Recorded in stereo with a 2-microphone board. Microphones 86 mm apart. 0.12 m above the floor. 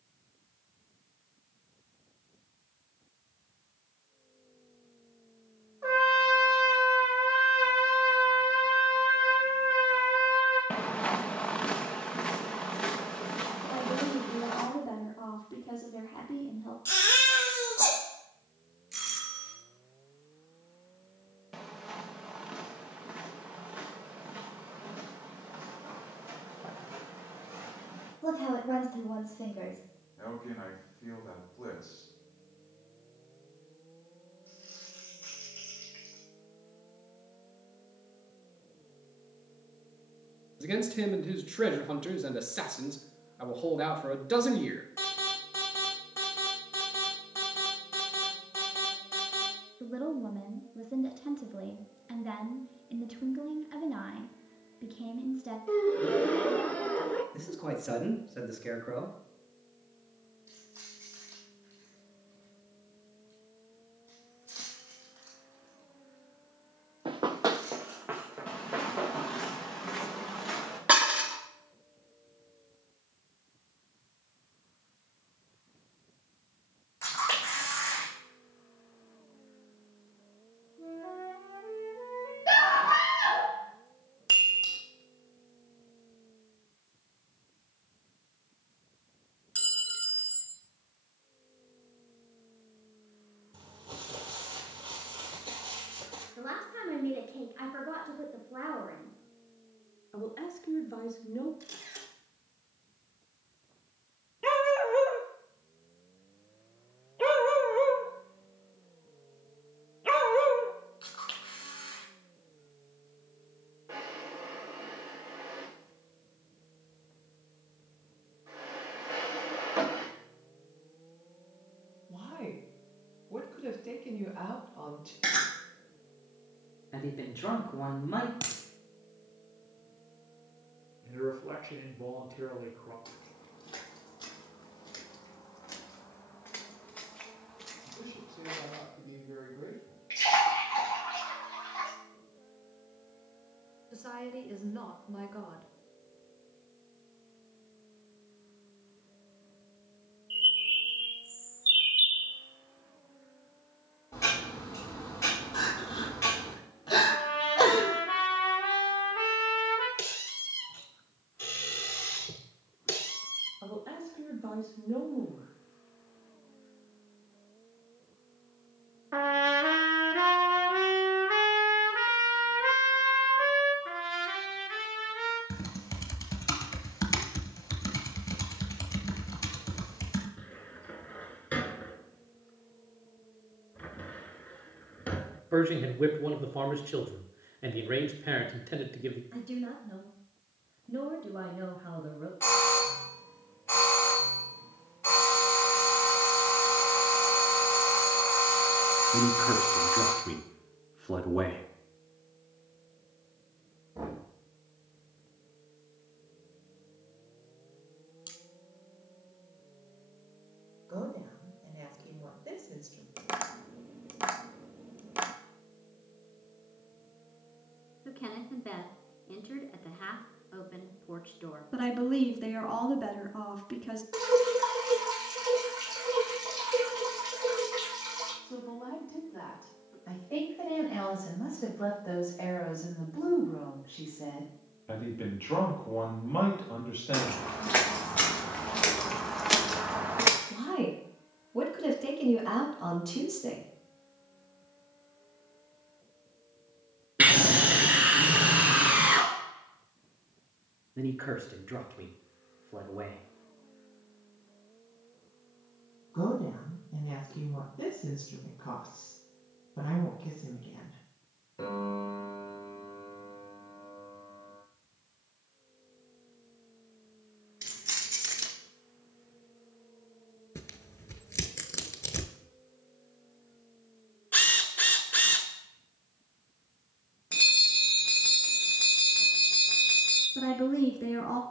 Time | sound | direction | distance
5.8 | a trumpet | 30° right (ahead or behind) | 4.5 m
10.7 | footsteps | 20° left (ahead or behind) | 0.6 m
13.6 | a woman speaking | 50° left (ahead or behind) | 4 m
16.9 | a baby crying | 30° left (ahead or behind) | 3.5 m
18.9 | a doorbell | centre (ahead or behind) | 3 m
21.5 | footsteps | centre (ahead or behind) | 1.3 m
28.2 | a woman speaking | 40° left (ahead or behind) | 3 m
30.2 | a man speaking | 40° left (ahead or behind) | 5 m
34.5 | crumpling | 20° left (ahead or behind) | 3 m
40.6 | a man speaking | 10° right (ahead or behind) | 1.5 m
45.0 | an alarm | 30° left (ahead or behind) | 5.5 m
49.8 | a woman speaking | 10° right (ahead or behind) | 1.3 m
55.7 | a gasp | 20° left (ahead or behind) | 0.7 m
57.3 | a man speaking | centre (ahead or behind) | 1.9 m
60.5 | keys jangling | 30° right (ahead or behind) | 2.5 m
67.0 | running footsteps | 75° right (ahead or behind) | 0.6 m
68.5 | footsteps | 15° left (ahead or behind) | 3 m
70.9 | dishes clattering | 20° right (ahead or behind) | 1.0 m
77.0 | a camera shutter | 30° left (ahead or behind) | 5.5 m
80.8 | a flute | 40° left (ahead or behind) | 1.8 m
82.5 | a scream | 45° left (ahead or behind) | 2.5 m
84.3 | a chime | 50° right (ahead or behind) | 1.5 m
89.5 | a clink | 20° left (ahead or behind) | 0.6 m
93.5 | crumpling | 70° right (ahead or behind) | 1.2 m
96.4 | a woman speaking | 35° right (ahead or behind) | 2.5 m
100.1 | a woman speaking | 40° left (ahead or behind) | 1.5 m
101.6 | a camera shutter | 40° right (ahead or behind) | 2.0 m
104.4 | a dog barking | 10° left (ahead or behind) | 1.1 m
111.0 | a camera shutter | 80° left | 2.5 m
113.9 | a drawer | 40° right (ahead or behind) | 3 m
119.1 | a drawer | 30° left (ahead or behind) | 5.5 m
122.1 | a woman speaking | 10° right (ahead or behind) | 3 m
125.2 | chewing | 15° left (ahead or behind) | 3 m
126.9 | a man speaking | 40° left (ahead or behind) | 1.7 m
128.4 | a dropped coin | 60° right (ahead or behind) | 1.2 m
131.0 | a man speaking | 45° right (ahead or behind) | 2.5 m
133.1 | footsteps | 70° left (ahead or behind) | 3.5 m
137.8 | a man speaking | 55° right (ahead or behind) | 2.5 m
140.1 | a splash | 40° left (ahead or behind) | 3.5 m
143.9 | a woman speaking | 15° right (ahead or behind) | 1.2 m
150.3 | a bird | 25° right (ahead or behind) | 1.0 m
154.1 | ticking | 35° left (ahead or behind) | 5.5 m
155.5 | crying | 70° left (ahead or behind) | 1.6 m
157.1 | a trumpet | 80° left | 3.5 m
160.0 | a squeak | 30° left (ahead or behind) | 0.9 m
163.6 | a woman speaking | 40° right (ahead or behind) | 3.5 m
169.1 | a trumpet | 40° right (ahead or behind) | 1.0 m
173.8 | a trumpet | 5° right (ahead or behind) | 1.9 m
175.5 | typing on a keyboard | 45° left (ahead or behind) | 1.1 m
180.4 | a cupboard door | 20° left (ahead or behind) | 0.7 m
185.5 | a man speaking | 35° right (ahead or behind) | 1.4 m
189.3 | a woman speaking | 30° right (ahead or behind) | 1.6 m
192.4 | a doorbell | 30° left (ahead or behind) | 2.5 m
199.1 | a man speaking | 5° left (ahead or behind) | 1.1 m
203.9 | knocking | 35° right (ahead or behind) | 3 m
208.3 | cutlery clinking | 60° left (ahead or behind) | 1.6 m
210.9 | a woman speaking | 50° right (ahead or behind) | 2 m
213.2 | tapping | 20° right (ahead or behind) | 0.6 m
218.1 | a woman speaking | 20° left (ahead or behind) | 1.2 m
221.7 | a woman speaking | 5° left (ahead or behind) | 1.2 m
224.1 | dripping | 50° right (ahead or behind) | 1.6 m
228.4 | a woman speaking | 25° left (ahead or behind) | 5 m
230.1 | a woman speaking | 25° left (ahead or behind) | 5 m
234.9 | a man speaking | 25° left (ahead or behind) | 3 m
237.1 | footsteps | 25° left (ahead or behind) | 4.5 m
240.5 | a woman speaking | 5° left (ahead or behind) | 3 m
247.2 | a scream | 20° right (ahead or behind) | 1.8 m
251.0 | a man speaking | 30° right (ahead or behind) | 1.6 m
256.1 | a woman speaking | 60° left (ahead or behind) | 3 m
261.6 | a piano | 50° left (ahead or behind) | 1.8 m
267.6 | keys jangling | 40° right (ahead or behind) | 1.2 m
270.6 | tearing paper | 35° left (ahead or behind) | 0.6 m
274.3 | a drill | 20° left (ahead or behind) | 0.7 m
277.3 | a bell | 15° left (ahead or behind) | 1.8 m
280.4 | a woman speaking | 35° left (ahead or behind) | 1.5 m